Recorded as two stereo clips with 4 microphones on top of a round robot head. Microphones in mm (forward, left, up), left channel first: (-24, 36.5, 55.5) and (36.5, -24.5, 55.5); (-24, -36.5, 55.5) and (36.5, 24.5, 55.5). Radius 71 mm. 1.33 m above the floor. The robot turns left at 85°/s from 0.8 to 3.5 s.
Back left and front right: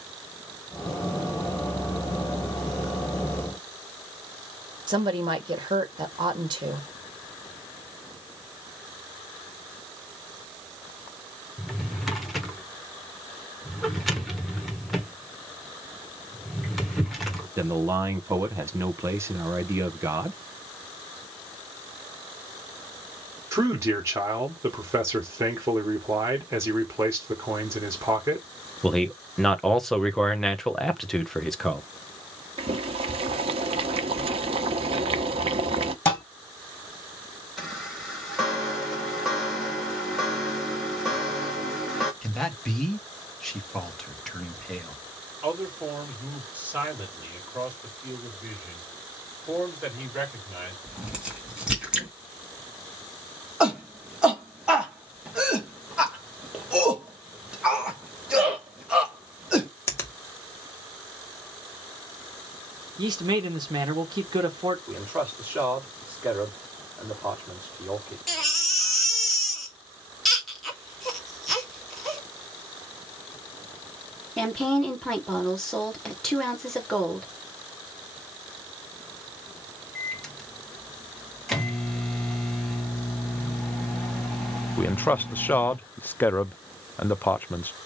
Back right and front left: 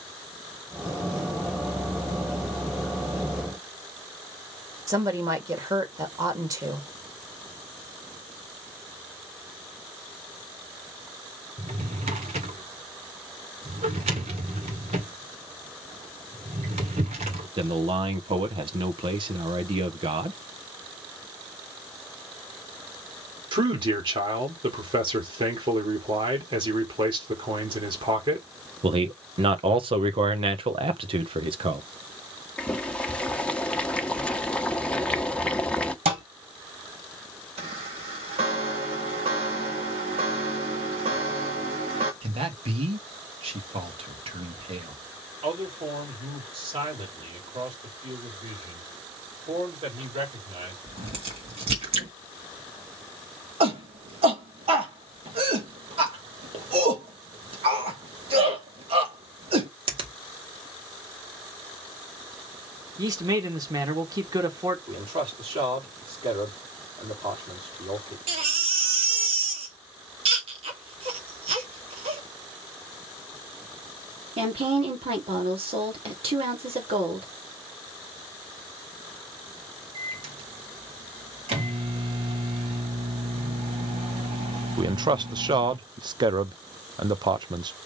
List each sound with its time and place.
4.9 s a woman speaking: 5° right, 2 m
11.6 s a drawer: 45° left, 1.6 m
17.6 s a man speaking: 15° left, 1.1 m
23.5 s a man speaking: 15° left, 3 m
28.8 s a man speaking: 50° left, 1.2 m
32.6 s boiling: 60° right, 1.1 m
36.0 s a thud: 60° left, 3.5 m
37.6 s a chime: 45° left, 4.5 m
42.2 s a man speaking: 50° left, 2 m
45.4 s a man speaking: 30° left, 4.5 m
50.9 s a crack: 35° left, 4 m
53.6 s a shout: 35° left, 3 m
59.9 s a finger snap: 75° left, 2.0 m
63.0 s a man speaking: 5° right, 2.0 m
64.9 s a man speaking: 25° left, 4.5 m
68.3 s a baby crying: 45° left, 2.5 m
74.4 s a woman speaking: 50° left, 3.5 m
80.0 s a microwave: 50° left, 2 m
84.8 s a man speaking: 70° left, 0.6 m